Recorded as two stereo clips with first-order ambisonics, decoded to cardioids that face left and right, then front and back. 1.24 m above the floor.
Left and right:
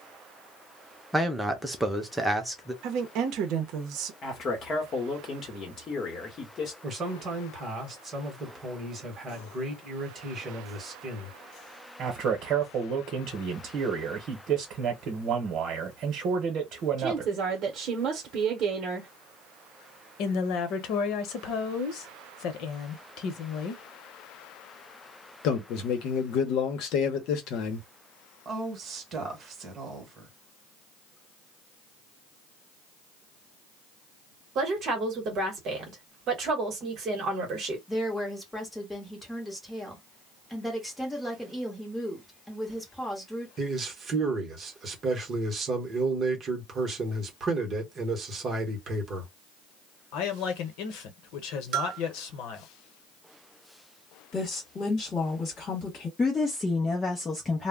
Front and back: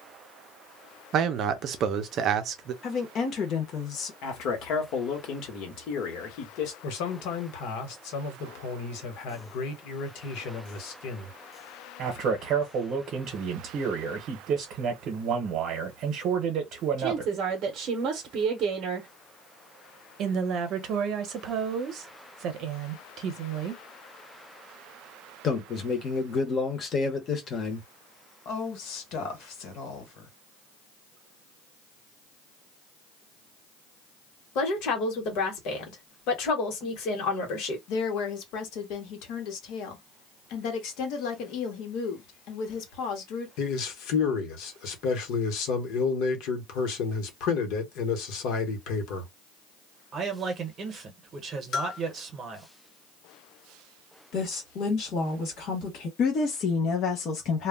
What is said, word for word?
I am not disposed to ask that. Having entered into this... After a careful look into the interior, he dis... For some time past, some of the ponies have had great irritation of the skin. After a careful look into the interior, he disconnected one wire and shorted it to another. Chances are that she must be a gainer. In the laboratory, I suppose, said Anne, teasingly. Dunk was making a good long stay of it this time. Oh, stuff, said Oliver. Pleasure travels with a brass band, but trouble sneaks in on Rubber Shoot. There where his breast had been, he turned his tail, and that extended like an eel he moved, and with his paws drew... He is furious, especially as some ill-natured person has printed it in a society paper. I am like an infant which has not yet smiled. This lynch law was complicated. Through this scene, no vessels can pass.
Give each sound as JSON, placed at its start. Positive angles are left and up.
{"t": 1.1, "sound": "a man speaking", "azimuth_deg": -170, "distance_m": 0.5}
{"t": 2.8, "sound": "a woman speaking", "azimuth_deg": -55, "distance_m": 0.7}
{"t": 4.2, "sound": "a man speaking", "azimuth_deg": 30, "distance_m": 1.0}
{"t": 6.8, "sound": "a man speaking", "azimuth_deg": -20, "distance_m": 1.1}
{"t": 12.0, "sound": "a man speaking", "azimuth_deg": -135, "distance_m": 0.8}
{"t": 17.0, "sound": "a woman speaking", "azimuth_deg": -135, "distance_m": 0.7}
{"t": 20.2, "sound": "a woman speaking", "azimuth_deg": 130, "distance_m": 0.7}
{"t": 25.4, "sound": "a man speaking", "azimuth_deg": 60, "distance_m": 0.8}
{"t": 28.4, "sound": "a woman speaking", "azimuth_deg": -25, "distance_m": 1.2}
{"t": 34.5, "sound": "a woman speaking", "azimuth_deg": -35, "distance_m": 1.0}
{"t": 37.9, "sound": "a woman speaking", "azimuth_deg": 5, "distance_m": 1.0}
{"t": 43.6, "sound": "a man speaking", "azimuth_deg": -25, "distance_m": 1.0}
{"t": 50.1, "sound": "a man speaking", "azimuth_deg": 115, "distance_m": 0.8}
{"t": 51.7, "sound": "a bell", "azimuth_deg": -55, "distance_m": 0.6}
{"t": 54.3, "sound": "a woman speaking", "azimuth_deg": 30, "distance_m": 1.3}
{"t": 56.2, "sound": "a woman speaking", "azimuth_deg": 20, "distance_m": 0.6}